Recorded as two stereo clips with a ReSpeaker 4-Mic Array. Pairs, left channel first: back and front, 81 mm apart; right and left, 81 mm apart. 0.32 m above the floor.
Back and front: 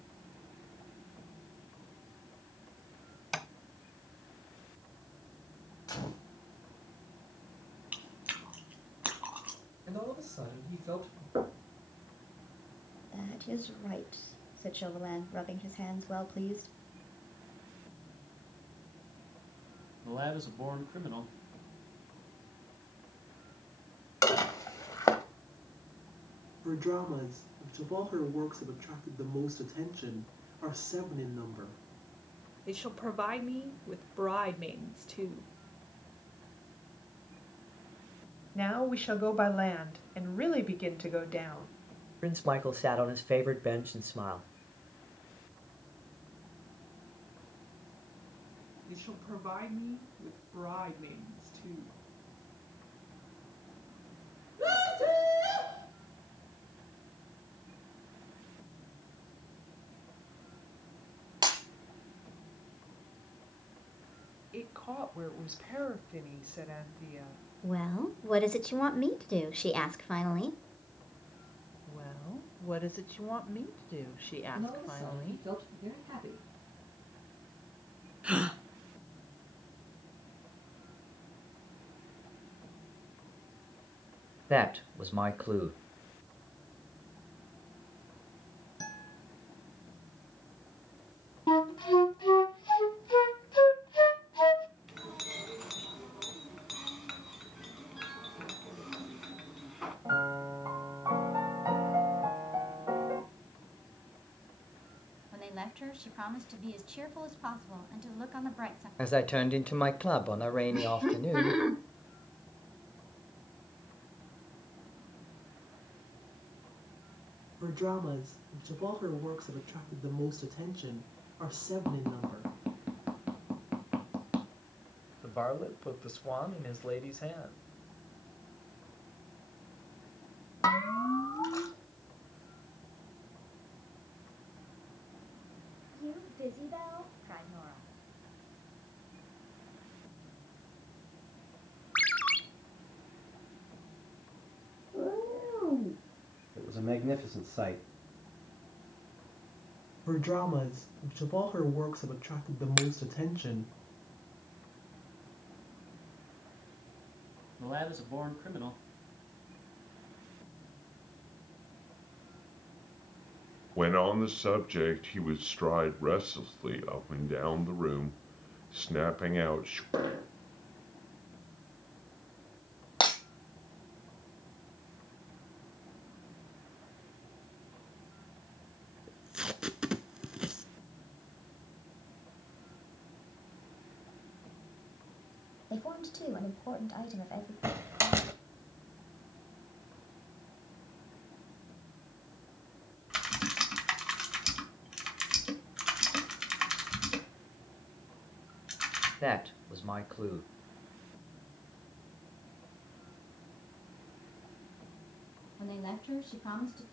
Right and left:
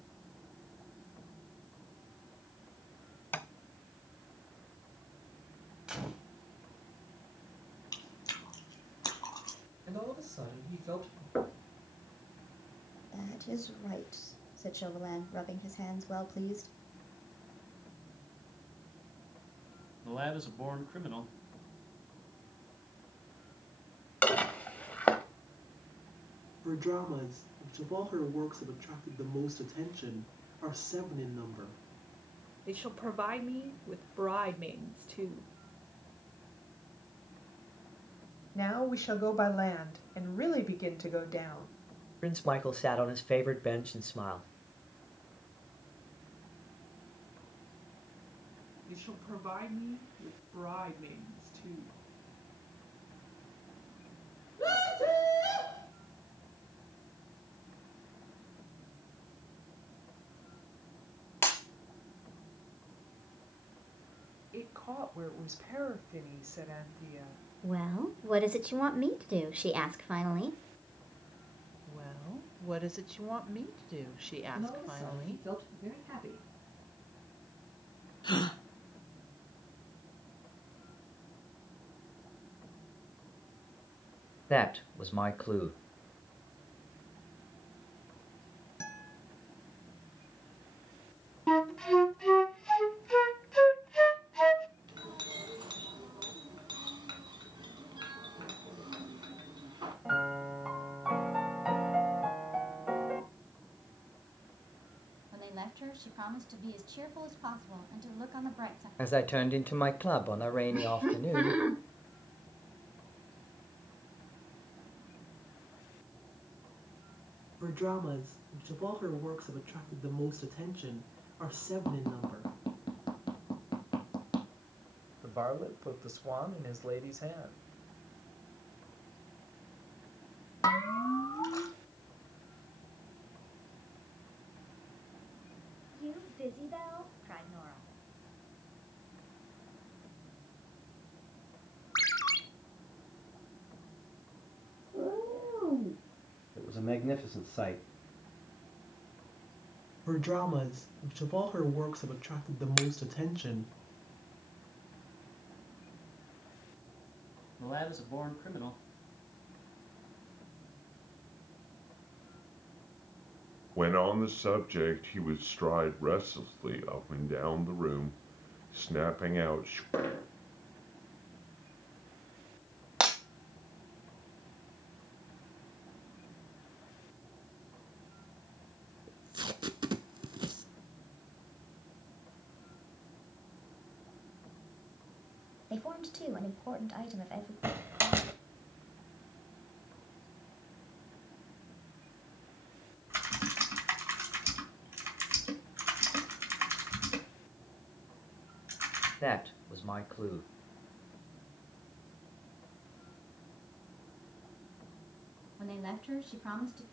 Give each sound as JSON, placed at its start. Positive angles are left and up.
{"t": 3.3, "sound": "tapping", "azimuth_deg": -95, "distance_m": 0.5}
{"t": 5.9, "sound": "a gunshot", "azimuth_deg": 170, "distance_m": 1.8}
{"t": 7.9, "sound": "chewing", "azimuth_deg": -65, "distance_m": 2.0}
{"t": 9.9, "sound": "a man speaking", "azimuth_deg": 50, "distance_m": 5.0}
{"t": 11.3, "sound": "knocking", "azimuth_deg": -10, "distance_m": 3.0}
{"t": 13.1, "sound": "a woman speaking", "azimuth_deg": -120, "distance_m": 1.5}
{"t": 20.0, "sound": "a man speaking", "azimuth_deg": 10, "distance_m": 2.0}
{"t": 24.2, "sound": "dishes clattering", "azimuth_deg": -155, "distance_m": 1.2}
{"t": 26.6, "sound": "a woman speaking", "azimuth_deg": 45, "distance_m": 4.5}
{"t": 32.7, "sound": "a woman speaking", "azimuth_deg": 65, "distance_m": 1.0}
{"t": 38.5, "sound": "a woman speaking", "azimuth_deg": -110, "distance_m": 1.5}
{"t": 42.2, "sound": "a man speaking", "azimuth_deg": -30, "distance_m": 1.0}
{"t": 48.9, "sound": "a woman speaking", "azimuth_deg": 40, "distance_m": 4.0}
{"t": 54.6, "sound": "a scream", "azimuth_deg": -45, "distance_m": 3.0}
{"t": 61.4, "sound": "breaking glass", "azimuth_deg": -30, "distance_m": 4.5}
{"t": 64.5, "sound": "a woman speaking", "azimuth_deg": 60, "distance_m": 1.7}
{"t": 67.6, "sound": "a woman speaking", "azimuth_deg": 125, "distance_m": 1.0}
{"t": 71.9, "sound": "a woman speaking", "azimuth_deg": 160, "distance_m": 0.9}
{"t": 74.5, "sound": "a man speaking", "azimuth_deg": 30, "distance_m": 3.5}
{"t": 78.2, "sound": "a gasp", "azimuth_deg": -75, "distance_m": 1.3}
{"t": 84.5, "sound": "a man speaking", "azimuth_deg": -40, "distance_m": 1.1}
{"t": 88.8, "sound": "a guitar", "azimuth_deg": -145, "distance_m": 2.5}
{"t": 91.5, "sound": "a flute", "azimuth_deg": -170, "distance_m": 0.6}
{"t": 94.9, "sound": "a clink", "azimuth_deg": 85, "distance_m": 1.8}
{"t": 100.0, "sound": "a piano", "azimuth_deg": 15, "distance_m": 1.4}
{"t": 105.3, "sound": "a woman speaking", "azimuth_deg": 80, "distance_m": 1.7}
{"t": 109.0, "sound": "a man speaking", "azimuth_deg": -125, "distance_m": 0.9}
{"t": 110.7, "sound": "laughter", "azimuth_deg": 65, "distance_m": 1.6}
{"t": 117.6, "sound": "a woman speaking", "azimuth_deg": 30, "distance_m": 4.0}
{"t": 121.8, "sound": "tapping", "azimuth_deg": -70, "distance_m": 1.6}
{"t": 125.2, "sound": "a man speaking", "azimuth_deg": 110, "distance_m": 1.6}
{"t": 130.6, "sound": "a bell", "azimuth_deg": -135, "distance_m": 1.3}
{"t": 135.9, "sound": "a woman speaking", "azimuth_deg": 25, "distance_m": 1.5}
{"t": 141.9, "sound": "a ringtone", "azimuth_deg": -115, "distance_m": 0.6}
{"t": 144.9, "sound": "a cat meowing", "azimuth_deg": 85, "distance_m": 3.0}
{"t": 146.6, "sound": "a man speaking", "azimuth_deg": -30, "distance_m": 1.7}
{"t": 150.1, "sound": "a woman speaking", "azimuth_deg": 180, "distance_m": 1.5}
{"t": 152.8, "sound": "a finger snap", "azimuth_deg": -25, "distance_m": 0.7}
{"t": 157.6, "sound": "a man speaking", "azimuth_deg": -50, "distance_m": 2.0}
{"t": 163.8, "sound": "a man speaking", "azimuth_deg": 65, "distance_m": 1.0}
{"t": 169.9, "sound": "a dropped coin", "azimuth_deg": -30, "distance_m": 3.5}
{"t": 173.0, "sound": "breaking glass", "azimuth_deg": 170, "distance_m": 1.9}
{"t": 179.1, "sound": "tape being pulled", "azimuth_deg": 80, "distance_m": 0.5}
{"t": 185.7, "sound": "a woman speaking", "azimuth_deg": 170, "distance_m": 2.0}
{"t": 187.6, "sound": "a door slam", "azimuth_deg": 40, "distance_m": 0.9}
{"t": 193.1, "sound": "typing on a keyboard", "azimuth_deg": 75, "distance_m": 1.7}
{"t": 199.2, "sound": "a man speaking", "azimuth_deg": -55, "distance_m": 1.4}
{"t": 205.6, "sound": "a woman speaking", "azimuth_deg": 165, "distance_m": 2.0}